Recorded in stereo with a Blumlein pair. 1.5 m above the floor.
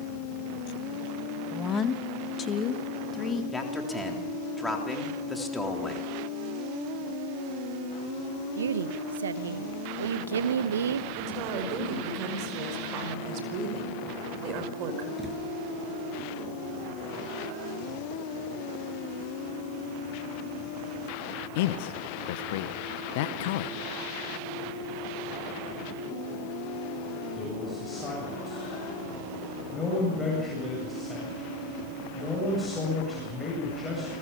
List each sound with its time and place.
1.5 s a woman speaking: 20° left, 1.4 m
3.5 s a man speaking: 5° left, 3.5 m
8.6 s a woman speaking: 65° right, 0.9 m
11.2 s a woman speaking: 40° right, 5 m
15.2 s a thud: 15° right, 7 m
21.6 s a man speaking: 50° left, 1.3 m
27.4 s a man speaking: 5° left, 8 m